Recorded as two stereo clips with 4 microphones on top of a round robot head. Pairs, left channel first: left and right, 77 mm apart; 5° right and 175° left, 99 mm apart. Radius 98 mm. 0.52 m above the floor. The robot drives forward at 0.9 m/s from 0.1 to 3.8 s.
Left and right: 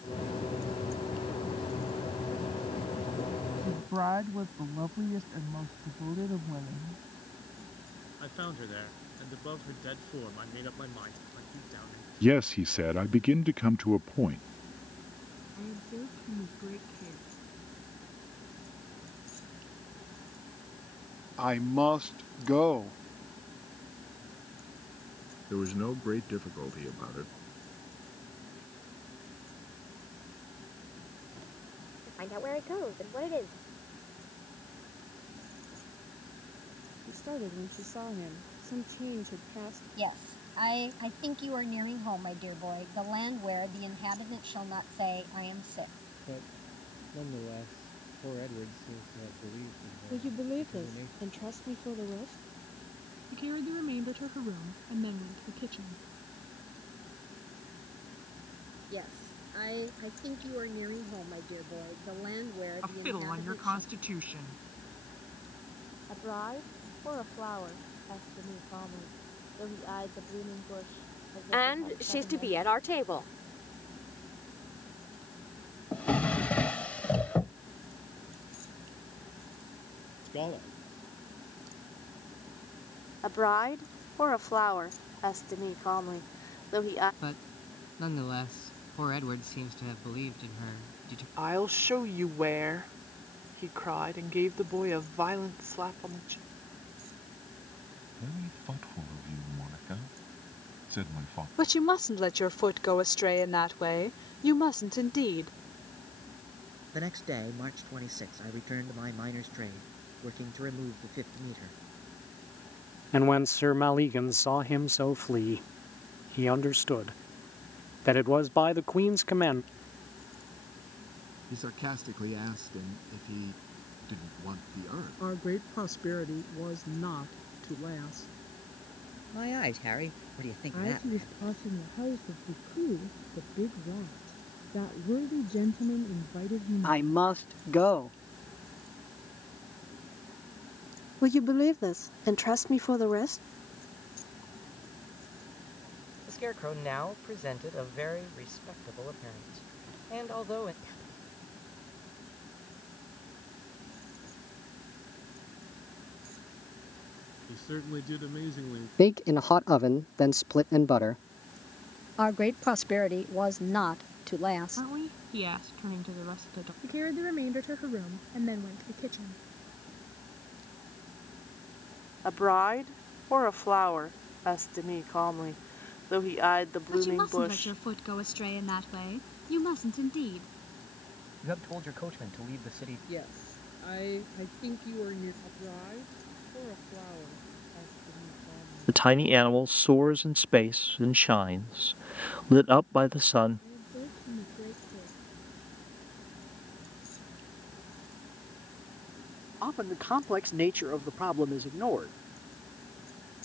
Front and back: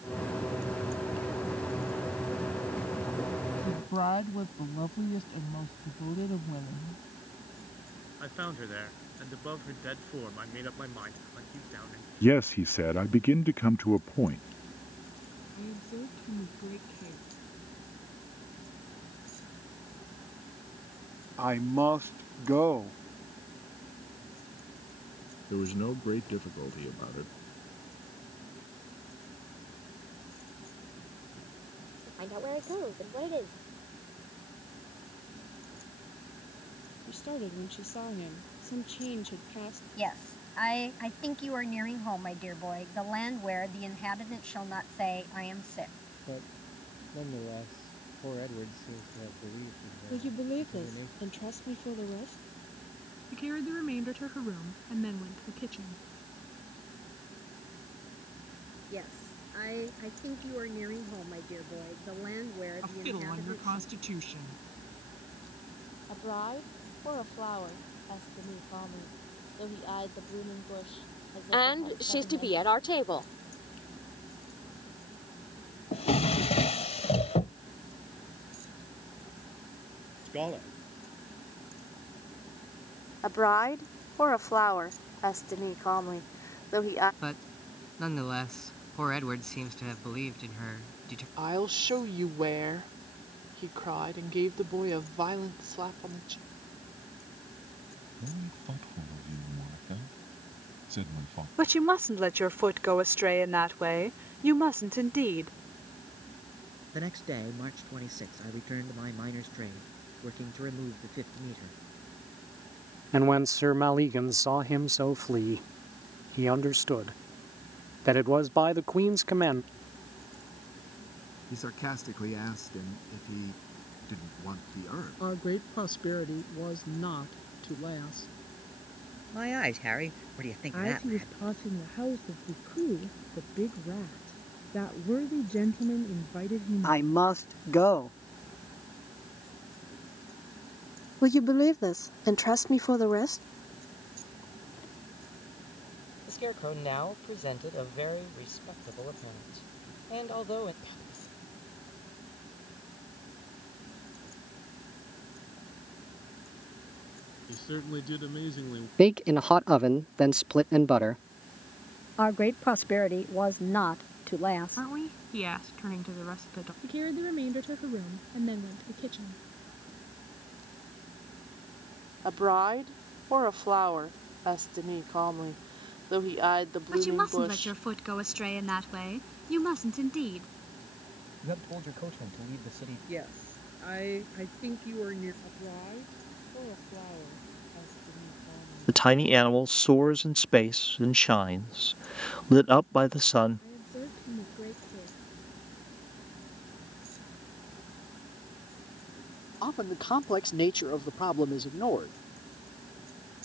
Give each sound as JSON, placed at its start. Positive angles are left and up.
{"t": 3.6, "sound": "a woman speaking", "azimuth_deg": -35}
{"t": 8.2, "sound": "a man speaking", "azimuth_deg": 105}
{"t": 12.2, "sound": "a man speaking", "azimuth_deg": -30}
{"t": 15.6, "sound": "a woman speaking", "azimuth_deg": 15}
{"t": 21.4, "sound": "a man speaking", "azimuth_deg": -155}
{"t": 25.5, "sound": "a man speaking", "azimuth_deg": 0}
{"t": 32.1, "sound": "a woman speaking", "azimuth_deg": 150}
{"t": 37.1, "sound": "a woman speaking", "azimuth_deg": -30}
{"t": 40.0, "sound": "a woman speaking", "azimuth_deg": -85}
{"t": 46.3, "sound": "a man speaking", "azimuth_deg": 45}
{"t": 50.1, "sound": "a woman speaking", "azimuth_deg": 0}
{"t": 53.3, "sound": "a woman speaking", "azimuth_deg": -95}
{"t": 58.9, "sound": "a woman speaking", "azimuth_deg": -120}
{"t": 62.8, "sound": "a woman speaking", "azimuth_deg": -160}
{"t": 66.1, "sound": "a woman speaking", "azimuth_deg": 20}
{"t": 71.5, "sound": "a woman speaking", "azimuth_deg": 30}
{"t": 75.9, "sound": "a drawer", "azimuth_deg": 15}
{"t": 80.2, "sound": "a man speaking", "azimuth_deg": 100}
{"t": 83.2, "sound": "a woman speaking", "azimuth_deg": 50}
{"t": 87.2, "sound": "a man speaking", "azimuth_deg": 85}
{"t": 91.4, "sound": "a woman speaking", "azimuth_deg": -145}
{"t": 98.2, "sound": "a man speaking", "azimuth_deg": -160}
{"t": 101.6, "sound": "a woman speaking", "azimuth_deg": 110}
{"t": 106.9, "sound": "a man speaking", "azimuth_deg": -125}
{"t": 113.1, "sound": "a man speaking", "azimuth_deg": 135}
{"t": 121.5, "sound": "a man speaking", "azimuth_deg": -65}
{"t": 125.2, "sound": "a woman speaking", "azimuth_deg": 35}
{"t": 129.3, "sound": "a man speaking", "azimuth_deg": 95}
{"t": 130.7, "sound": "a woman speaking", "azimuth_deg": 75}
{"t": 136.8, "sound": "a man speaking", "azimuth_deg": 40}
{"t": 141.2, "sound": "a woman speaking", "azimuth_deg": 45}
{"t": 146.3, "sound": "a man speaking", "azimuth_deg": 10}
{"t": 150.8, "sound": "whispering", "azimuth_deg": 30}
{"t": 157.5, "sound": "a man speaking", "azimuth_deg": 40}
{"t": 159.0, "sound": "a man speaking", "azimuth_deg": 100}
{"t": 162.2, "sound": "a woman speaking", "azimuth_deg": 15}
{"t": 164.8, "sound": "a woman speaking", "azimuth_deg": -85}
{"t": 166.8, "sound": "a woman speaking", "azimuth_deg": -135}
{"t": 172.2, "sound": "a woman speaking", "azimuth_deg": 150}
{"t": 176.9, "sound": "a woman speaking", "azimuth_deg": 95}
{"t": 181.4, "sound": "a man speaking", "azimuth_deg": -165}
{"t": 183.1, "sound": "a woman speaking", "azimuth_deg": 105}
{"t": 185.4, "sound": "a woman speaking", "azimuth_deg": 10}
{"t": 188.9, "sound": "a man speaking", "azimuth_deg": -70}
{"t": 193.6, "sound": "a woman speaking", "azimuth_deg": 55}
{"t": 199.6, "sound": "a man speaking", "azimuth_deg": -25}